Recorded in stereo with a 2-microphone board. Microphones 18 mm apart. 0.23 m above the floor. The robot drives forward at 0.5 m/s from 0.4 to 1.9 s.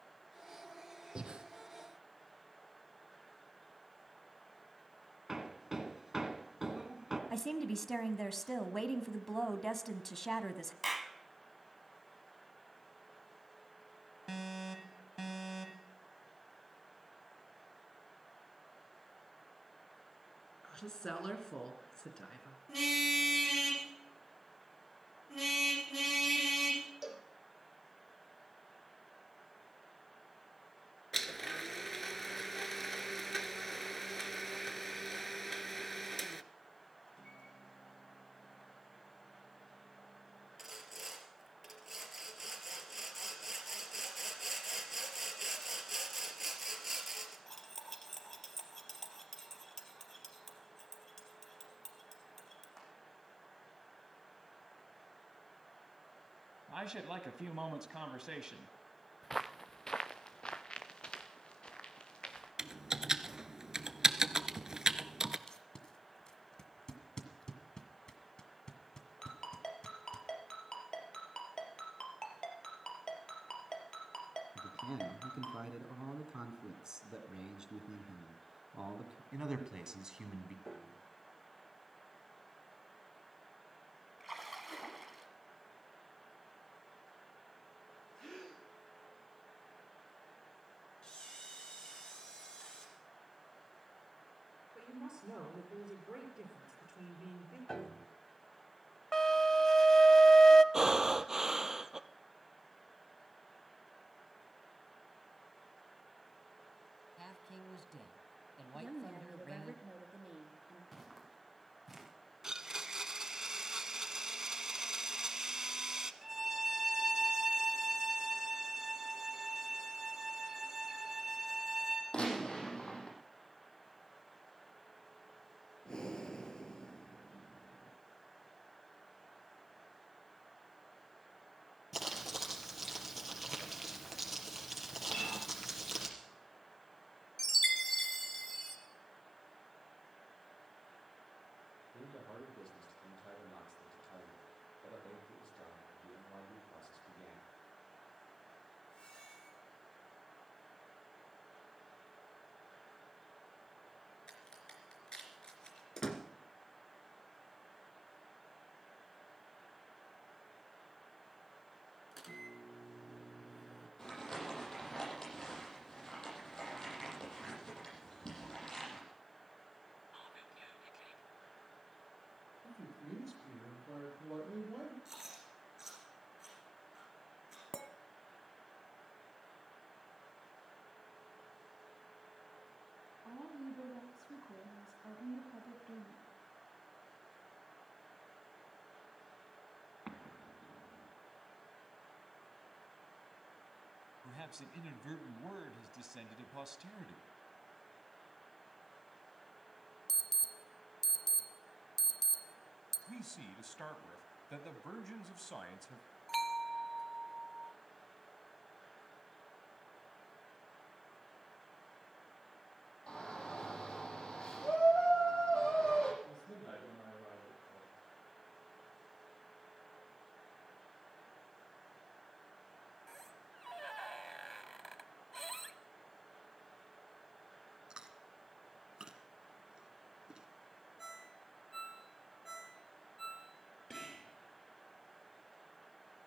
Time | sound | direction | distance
1.1 | breathing | 80° right | 1.6 m
5.3 | hammering | 20° right (ahead or behind) | 2 m
7.3 | a woman speaking | 20° left (ahead or behind) | 1.2 m
10.8 | a clap | centre (ahead or behind) | 1.6 m
14.3 | an alarm | centre (ahead or behind) | 1.9 m
20.6 | a woman speaking | 40° left (ahead or behind) | 3 m
22.7 | a car horn | 5° left (ahead or behind) | 6 m
27.0 | a cowbell | 30° right (ahead or behind) | 2 m
31.1 | a blender | 10° left (ahead or behind) | 0.7 m
37.1 | a microwave | 60° left (ahead or behind) | 8.5 m
40.6 | sawing | 5° right (ahead or behind) | 3 m
47.5 | cutlery clinking | 20° left (ahead or behind) | 3 m
52.8 | crushing | 25° left (ahead or behind) | 6.5 m
56.7 | a man speaking | 35° right (ahead or behind) | 1.3 m
59.2 | footsteps | 10° left (ahead or behind) | 1.3 m
62.6 | typing on a keyboard | 40° right (ahead or behind) | 0.8 m
65.5 | tape being pulled | 50° left (ahead or behind) | 1.7 m
69.2 | a ringtone | 55° left (ahead or behind) | 3 m
74.5 | a man speaking | 45° right (ahead or behind) | 2 m
79.3 | a man speaking | 40° right (ahead or behind) | 2 m
80.7 | a piano | 10° left (ahead or behind) | 5.5 m
84.2 | a splash | centre (ahead or behind) | 1.6 m
88.2 | a gasp | 35° left (ahead or behind) | 9.5 m
91.0 | a camera shutter | 60° left (ahead or behind) | 6 m
94.8 | a woman speaking | 30° right (ahead or behind) | 5 m
97.7 | a piano | 30° left (ahead or behind) | 1.3 m
99.1 | a flute | 30° left (ahead or behind) | 0.6 m
100.7 | breathing | 30° right (ahead or behind) | 0.9 m
107.2 | a man speaking | 10° left (ahead or behind) | 1.4 m
108.7 | a woman speaking | 35° right (ahead or behind) | 3 m
110.9 | footsteps | 5° left (ahead or behind) | 6.5 m
112.4 | a blender | 40° right (ahead or behind) | 0.9 m
116.2 | a violin | 5° right (ahead or behind) | 5 m
122.1 | a gunshot | 75° left (ahead or behind) | 5.5 m
125.8 | breathing | 50° left (ahead or behind) | 2.0 m
131.9 | crumpling | 5° right (ahead or behind) | 4.5 m
135.1 | a guitar | 65° left (ahead or behind) | 7.5 m
137.4 | a chime | 25° left (ahead or behind) | 2.5 m
141.9 | a man speaking | 45° left (ahead or behind) | 8.5 m
148.9 | a squeak | 75° left (ahead or behind) | 7 m
154.3 | a crack | 60° left (ahead or behind) | 3.5 m
156.0 | a door slam | 35° left (ahead or behind) | 1.8 m
162.1 | a microwave | 15° left (ahead or behind) | 2.5 m
164.0 | crumpling | 40° left (ahead or behind) | 8.5 m
170.1 | whispering | 25° right (ahead or behind) | 1.0 m
172.6 | a man speaking | 15° left (ahead or behind) | 7.5 m
175.1 | chewing | 20° right (ahead or behind) | 8.5 m
177.7 | a clink | 40° left (ahead or behind) | 0.9 m
183.2 | a woman speaking | 15° left (ahead or behind) | 2.0 m
190.1 | an explosion | 10° left (ahead or behind) | 1.5 m
194.2 | a man speaking | 25° right (ahead or behind) | 1.3 m
200.1 | an alarm | 30° left (ahead or behind) | 1.6 m
203.1 | a man speaking | 20° left (ahead or behind) | 1.2 m
206.3 | a bell | 15° left (ahead or behind) | 0.5 m
213.1 | a shout | 80° left | 8.5 m
216.2 | a man speaking | 45° left (ahead or behind) | 9 m
223.1 | a squeak | 20° left (ahead or behind) | 0.9 m
227.9 | chewing | 60° right (ahead or behind) | 1.3 m
231.0 | a ringtone | 10° right (ahead or behind) | 4 m
233.9 | whispering | 35° left (ahead or behind) | 5 m